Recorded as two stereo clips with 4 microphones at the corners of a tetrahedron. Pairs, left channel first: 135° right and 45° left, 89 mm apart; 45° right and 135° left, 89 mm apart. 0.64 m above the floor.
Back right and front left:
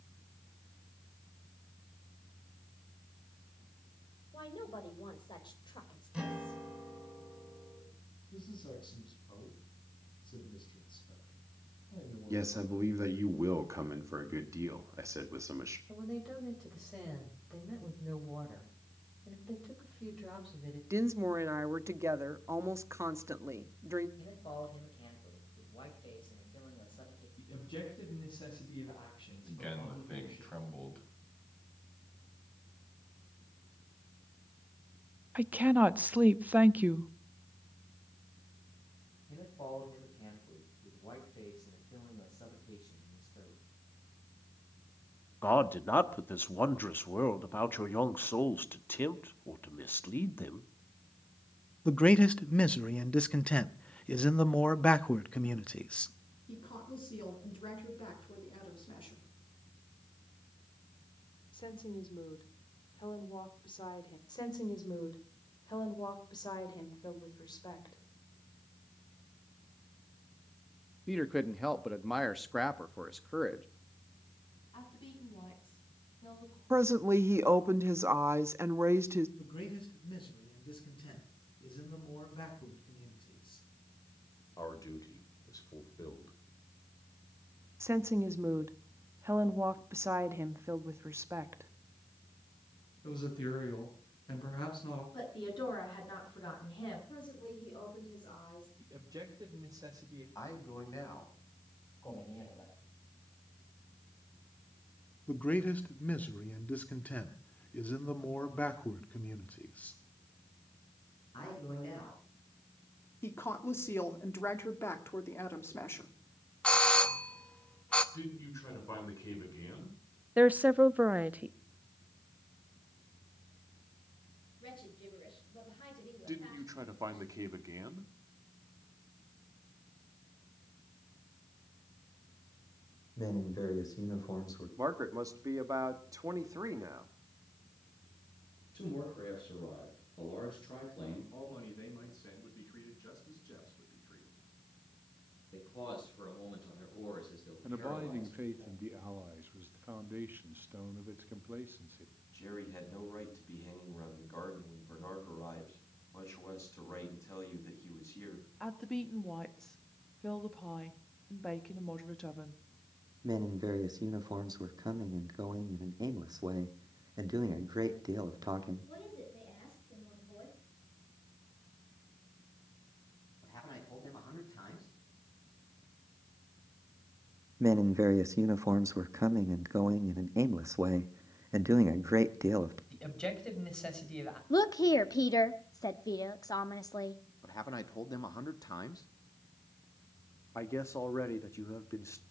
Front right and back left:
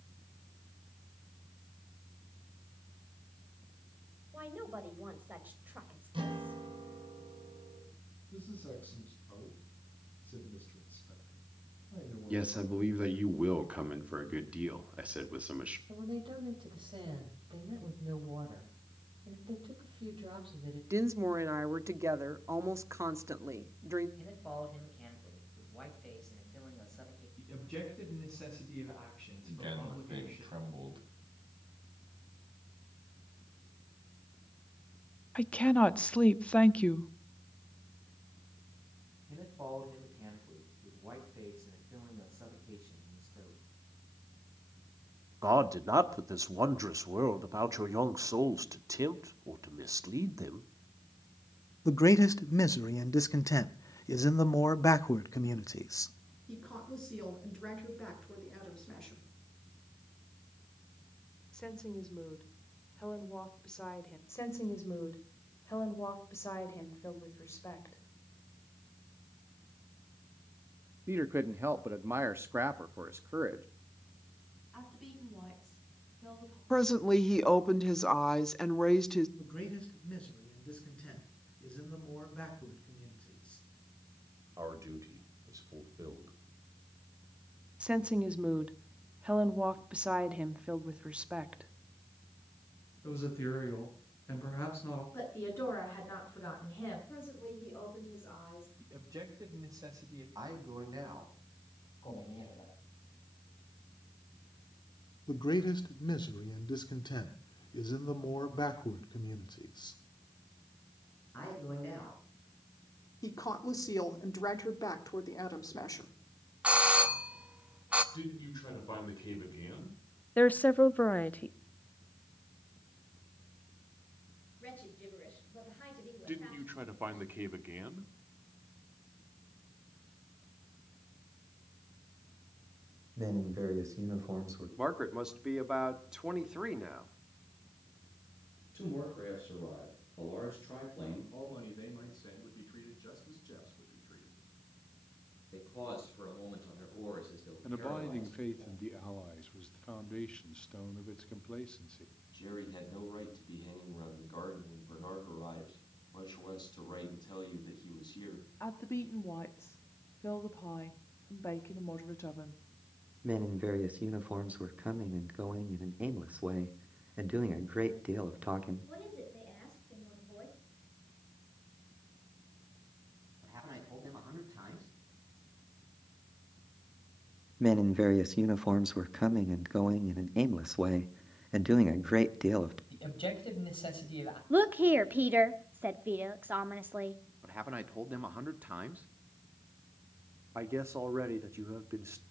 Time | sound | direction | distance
4.3 | a woman speaking | 155° right | 3 m
6.1 | a guitar | 125° left | 5 m
8.3 | a man speaking | 115° right | 5.5 m
12.3 | a man speaking | 70° left | 1.5 m
15.9 | a woman speaking | 135° left | 4 m
20.9 | a woman speaking | 90° left | 0.9 m
24.2 | a man speaking | 130° right | 3.5 m
27.4 | a man speaking | 130° right | 5 m
29.4 | a man speaking | 150° left | 5 m
35.4 | a woman speaking | 10° left | 0.6 m
39.3 | a man speaking | 160° right | 3.5 m
45.4 | a man speaking | 165° left | 0.9 m
51.9 | a man speaking | 60° right | 0.6 m
56.5 | a woman speaking | 130° right | 7 m
61.5 | a woman speaking | 125° right | 1.8 m
64.3 | a woman speaking | 105° right | 3 m
71.1 | a man speaking | 135° left | 0.7 m
74.7 | a woman speaking | 135° right | 7.5 m
76.7 | a woman speaking | 35° left | 0.7 m
79.4 | a man speaking | 125° right | 6.5 m
84.6 | a man speaking | 175° right | 3 m
87.8 | a woman speaking | 70° left | 1.1 m
93.0 | a woman speaking | 105° right | 7.5 m
95.1 | a woman speaking | 110° right | 9 m
97.1 | a woman speaking | 110° right | 9.5 m
98.8 | a man speaking | 90° left | 3.5 m
100.3 | a man speaking | 175° left | 5 m
102.0 | a man speaking | 75° right | 5.5 m
105.3 | a man speaking | 65° right | 1.2 m
111.3 | a man speaking | 115° right | 10 m
113.2 | a woman speaking | 80° right | 1.9 m
116.6 | a doorbell | 170° left | 1.1 m
118.1 | a man speaking | 85° right | 9 m
120.4 | a woman speaking | straight ahead | 0.5 m
124.6 | a woman speaking | 115° right | 8.5 m
126.3 | a man speaking | 75° left | 1.7 m
133.2 | a man speaking | 175° right | 3.5 m
134.8 | a man speaking | 55° left | 1.5 m
138.7 | a man speaking | 105° right | 10 m
141.3 | a man speaking | 90° right | 6.5 m
145.5 | a man speaking | 105° right | 8.5 m
147.6 | a man speaking | 25° left | 1.2 m
152.3 | a man speaking | 80° right | 5 m
158.6 | a woman speaking | 55° right | 1.1 m
163.2 | a man speaking | 65° left | 1.4 m
168.9 | a woman speaking | 125° right | 8.5 m
173.4 | a man speaking | 170° right | 4 m
177.6 | a man speaking | 55° left | 0.8 m
182.9 | a man speaking | 55° right | 3.5 m
184.5 | a woman speaking | 165° right | 0.9 m
187.4 | a man speaking | 160° right | 0.9 m
190.6 | a man speaking | straight behind | 1.0 m